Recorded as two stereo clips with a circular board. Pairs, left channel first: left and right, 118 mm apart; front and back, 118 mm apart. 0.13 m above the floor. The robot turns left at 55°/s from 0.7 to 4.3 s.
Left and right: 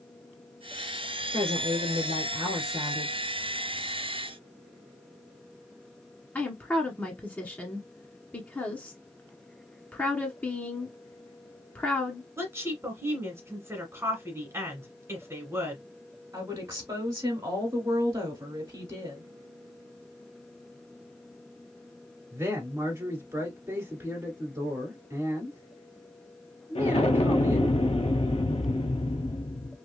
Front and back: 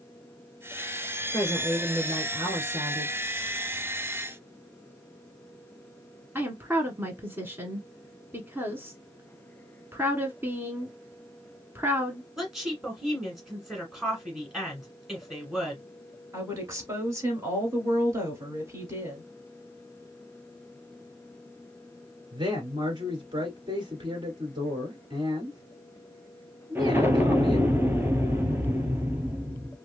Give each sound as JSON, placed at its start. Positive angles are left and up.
{"t": 1.3, "sound": "a woman speaking", "azimuth_deg": -70, "distance_m": 2.5}
{"t": 6.3, "sound": "a woman speaking", "azimuth_deg": 145, "distance_m": 1.1}
{"t": 12.4, "sound": "a woman speaking", "azimuth_deg": -95, "distance_m": 1.7}
{"t": 16.3, "sound": "a woman speaking", "azimuth_deg": -135, "distance_m": 1.9}
{"t": 22.3, "sound": "a man speaking", "azimuth_deg": -150, "distance_m": 1.8}
{"t": 26.8, "sound": "an explosion", "azimuth_deg": 110, "distance_m": 0.7}